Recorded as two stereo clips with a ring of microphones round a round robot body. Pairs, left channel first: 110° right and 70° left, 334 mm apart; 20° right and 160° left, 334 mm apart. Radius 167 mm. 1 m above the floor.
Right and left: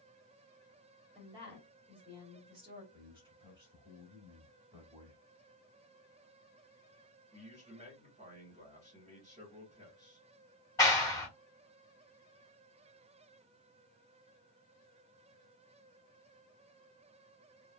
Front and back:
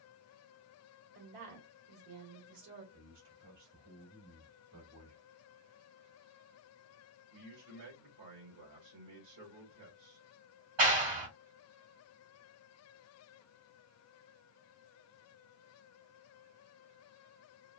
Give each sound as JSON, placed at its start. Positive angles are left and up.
{"t": 1.1, "sound": "a woman speaking", "azimuth_deg": 140, "distance_m": 2.0}
{"t": 2.9, "sound": "a man speaking", "azimuth_deg": 145, "distance_m": 2.0}
{"t": 7.3, "sound": "a man speaking", "azimuth_deg": 140, "distance_m": 1.7}
{"t": 10.8, "sound": "a clap", "azimuth_deg": 165, "distance_m": 2.5}